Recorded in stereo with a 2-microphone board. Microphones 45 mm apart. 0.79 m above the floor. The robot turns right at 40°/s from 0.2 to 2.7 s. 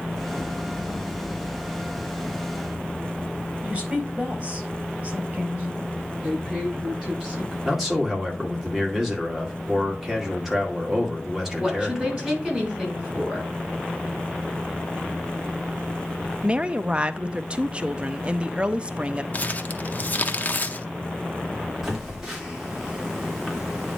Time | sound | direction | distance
3.6 | a woman speaking | 25° right (ahead or behind) | 4 m
6.2 | a woman speaking | 15° right (ahead or behind) | 5.5 m
7.7 | a man speaking | 5° right (ahead or behind) | 2 m
11.6 | a woman speaking | 15° right (ahead or behind) | 6 m
16.4 | a woman speaking | 25° right (ahead or behind) | 0.5 m
19.3 | crumpling | 35° left (ahead or behind) | 0.6 m
21.8 | a phone buzzing | 5° right (ahead or behind) | 2.5 m